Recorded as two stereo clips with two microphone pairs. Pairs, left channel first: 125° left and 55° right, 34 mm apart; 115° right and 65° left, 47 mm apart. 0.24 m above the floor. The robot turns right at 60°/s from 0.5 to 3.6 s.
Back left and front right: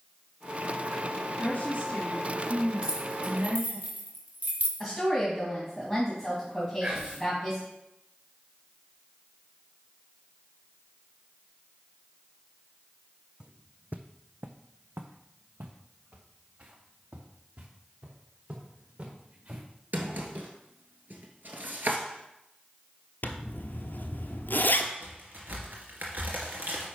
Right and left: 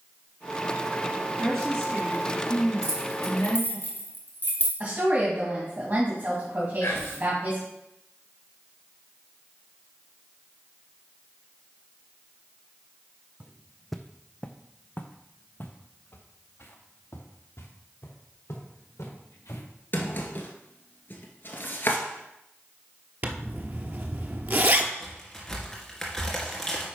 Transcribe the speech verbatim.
A story of villains that lends itself to quotations about his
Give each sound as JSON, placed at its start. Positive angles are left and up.
{"t": 1.4, "sound": "a woman speaking", "azimuth_deg": 150, "distance_m": 4.5}
{"t": 2.8, "sound": "keys jangling", "azimuth_deg": -125, "distance_m": 2.5}
{"t": 4.8, "sound": "a woman speaking", "azimuth_deg": 50, "distance_m": 2.0}
{"t": 6.8, "sound": "whispering", "azimuth_deg": -95, "distance_m": 3.5}
{"t": 13.4, "sound": "footsteps", "azimuth_deg": 5, "distance_m": 0.7}
{"t": 19.9, "sound": "a drawer", "azimuth_deg": -75, "distance_m": 1.6}
{"t": 23.2, "sound": "a zipper", "azimuth_deg": 115, "distance_m": 0.9}
{"t": 25.0, "sound": "a crack", "azimuth_deg": -35, "distance_m": 2.0}